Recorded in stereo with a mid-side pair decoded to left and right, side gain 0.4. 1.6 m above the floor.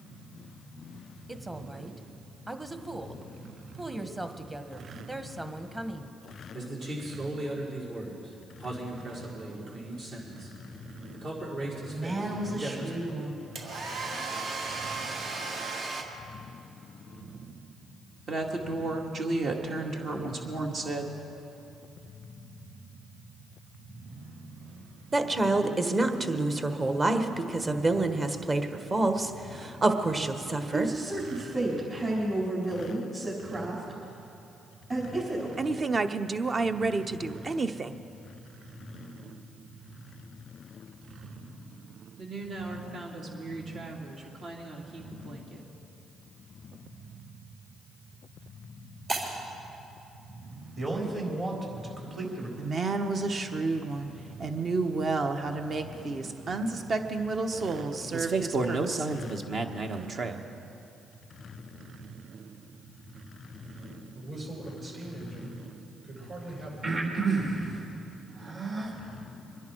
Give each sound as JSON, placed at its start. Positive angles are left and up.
{"t": 1.3, "sound": "a woman speaking", "azimuth_deg": -20, "distance_m": 1.4}
{"t": 6.5, "sound": "a man speaking", "azimuth_deg": -60, "distance_m": 5.5}
{"t": 11.9, "sound": "a woman speaking", "azimuth_deg": -40, "distance_m": 5.5}
{"t": 13.6, "sound": "a hair dryer", "azimuth_deg": -65, "distance_m": 1.7}
{"t": 18.3, "sound": "a woman speaking", "azimuth_deg": -55, "distance_m": 2.0}
{"t": 25.1, "sound": "a woman speaking", "azimuth_deg": -30, "distance_m": 1.4}
{"t": 30.7, "sound": "a woman speaking", "azimuth_deg": -35, "distance_m": 5.0}
{"t": 35.6, "sound": "a woman speaking", "azimuth_deg": -35, "distance_m": 0.8}
{"t": 42.2, "sound": "a woman speaking", "azimuth_deg": -65, "distance_m": 3.0}
{"t": 49.1, "sound": "breaking glass", "azimuth_deg": -50, "distance_m": 5.5}
{"t": 50.8, "sound": "a man speaking", "azimuth_deg": -40, "distance_m": 4.0}
{"t": 52.6, "sound": "a woman speaking", "azimuth_deg": -45, "distance_m": 1.3}
{"t": 58.1, "sound": "a man speaking", "azimuth_deg": -55, "distance_m": 1.4}
{"t": 64.2, "sound": "a man speaking", "azimuth_deg": -50, "distance_m": 7.0}
{"t": 66.8, "sound": "breathing", "azimuth_deg": -50, "distance_m": 4.0}